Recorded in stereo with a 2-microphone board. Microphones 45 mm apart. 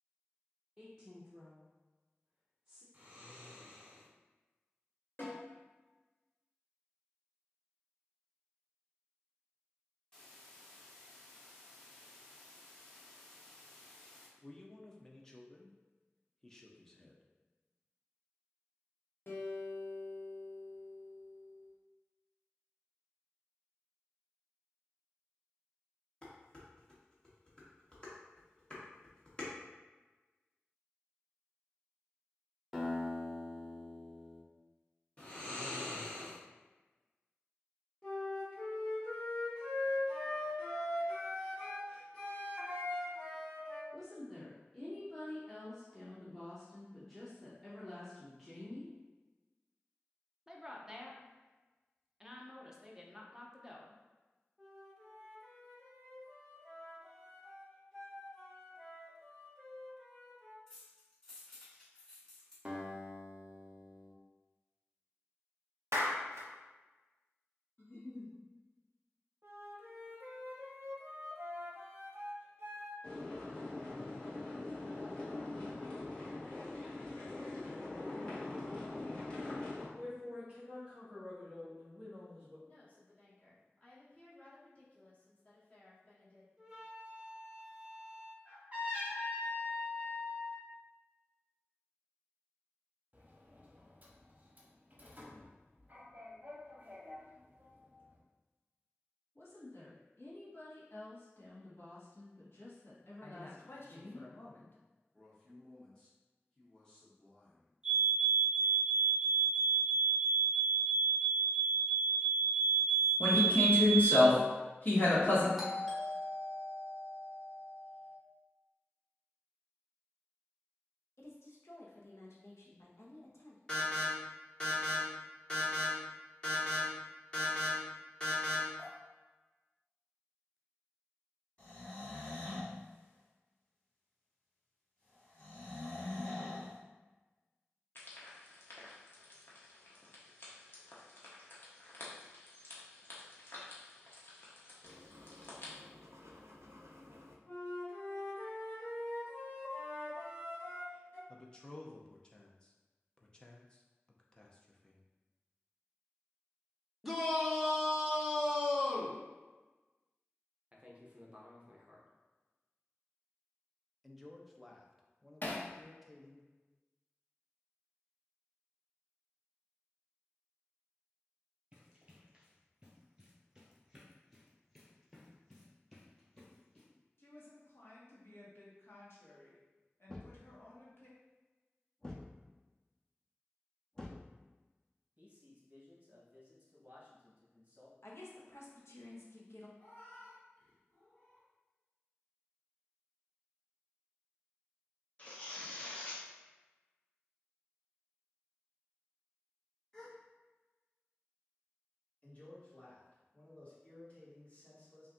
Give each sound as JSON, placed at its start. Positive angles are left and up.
{"t": 0.8, "sound": "a woman speaking", "side_deg": -5, "distance_m": 0.8}
{"t": 2.9, "sound": "snoring", "side_deg": -30, "distance_m": 1.0}
{"t": 5.2, "sound": "a snare drum", "side_deg": 50, "distance_m": 1.9}
{"t": 10.1, "sound": "a hiss", "side_deg": 15, "distance_m": 1.2}
{"t": 14.4, "sound": "a man speaking", "side_deg": 10, "distance_m": 0.6}
{"t": 19.3, "sound": "a guitar", "side_deg": 45, "distance_m": 1.1}
{"t": 26.2, "sound": "dishes clattering", "side_deg": 20, "distance_m": 1.1}
{"t": 32.7, "sound": "a guitar", "side_deg": -5, "distance_m": 1.0}
{"t": 35.2, "sound": "snoring", "side_deg": 25, "distance_m": 1.1}
{"t": 38.0, "sound": "a flute", "side_deg": 20, "distance_m": 1.3}
{"t": 43.9, "sound": "a woman speaking", "side_deg": 0, "distance_m": 0.8}
{"t": 50.5, "sound": "a woman speaking", "side_deg": -15, "distance_m": 0.6}
{"t": 54.6, "sound": "a flute", "side_deg": 10, "distance_m": 1.1}
{"t": 60.7, "sound": "keys jangling", "side_deg": 10, "distance_m": 1.6}
{"t": 62.6, "sound": "a guitar", "side_deg": -20, "distance_m": 0.7}
{"t": 65.9, "sound": "a clap", "side_deg": -75, "distance_m": 0.7}
{"t": 67.8, "sound": "a giggle", "side_deg": 45, "distance_m": 1.6}
{"t": 69.4, "sound": "a flute", "side_deg": -55, "distance_m": 0.7}
{"t": 73.0, "sound": "boiling", "side_deg": 25, "distance_m": 1.4}
{"t": 80.0, "sound": "a man speaking", "side_deg": -30, "distance_m": 1.1}
{"t": 82.7, "sound": "a woman speaking", "side_deg": 30, "distance_m": 1.7}
{"t": 86.6, "sound": "a flute", "side_deg": -20, "distance_m": 1.0}
{"t": 88.5, "sound": "a trumpet", "side_deg": -25, "distance_m": 1.8}
{"t": 93.1, "sound": "a sliding door", "side_deg": -40, "distance_m": 0.8}
{"t": 99.3, "sound": "a woman speaking", "side_deg": 65, "distance_m": 1.7}
{"t": 103.2, "sound": "a man speaking", "side_deg": 55, "distance_m": 0.7}
{"t": 105.1, "sound": "a man speaking", "side_deg": 15, "distance_m": 1.0}
{"t": 107.8, "sound": "a fire alarm", "side_deg": -20, "distance_m": 1.4}
{"t": 113.2, "sound": "a man speaking", "side_deg": 45, "distance_m": 1.4}
{"t": 115.6, "sound": "a doorbell", "side_deg": -5, "distance_m": 0.9}
{"t": 121.2, "sound": "a woman speaking", "side_deg": 75, "distance_m": 0.9}
{"t": 123.7, "sound": "an alarm", "side_deg": 20, "distance_m": 1.6}
{"t": 128.8, "sound": "dripping", "side_deg": -15, "distance_m": 0.9}
{"t": 131.6, "sound": "snoring", "side_deg": 25, "distance_m": 1.5}
{"t": 137.9, "sound": "frying", "side_deg": 50, "distance_m": 0.9}
{"t": 144.8, "sound": "writing", "side_deg": -80, "distance_m": 0.5}
{"t": 147.5, "sound": "a flute", "side_deg": 50, "distance_m": 1.5}
{"t": 151.3, "sound": "a man speaking", "side_deg": 20, "distance_m": 0.5}
{"t": 157.0, "sound": "a shout", "side_deg": 0, "distance_m": 0.9}
{"t": 160.7, "sound": "a man speaking", "side_deg": -25, "distance_m": 0.7}
{"t": 164.0, "sound": "a man speaking", "side_deg": 0, "distance_m": 0.6}
{"t": 165.4, "sound": "hammering", "side_deg": 45, "distance_m": 0.6}
{"t": 171.7, "sound": "running footsteps", "side_deg": -25, "distance_m": 1.6}
{"t": 177.2, "sound": "a woman speaking", "side_deg": 60, "distance_m": 1.2}
{"t": 180.1, "sound": "a thud", "side_deg": 15, "distance_m": 0.6}
{"t": 185.2, "sound": "a man speaking", "side_deg": -35, "distance_m": 1.2}
{"t": 188.0, "sound": "a woman speaking", "side_deg": 80, "distance_m": 0.9}
{"t": 189.8, "sound": "a cat meowing", "side_deg": 50, "distance_m": 1.5}
{"t": 195.2, "sound": "tearing paper", "side_deg": 30, "distance_m": 0.8}
{"t": 199.9, "sound": "a gasp", "side_deg": 15, "distance_m": 0.9}
{"t": 202.2, "sound": "a man speaking", "side_deg": 35, "distance_m": 1.6}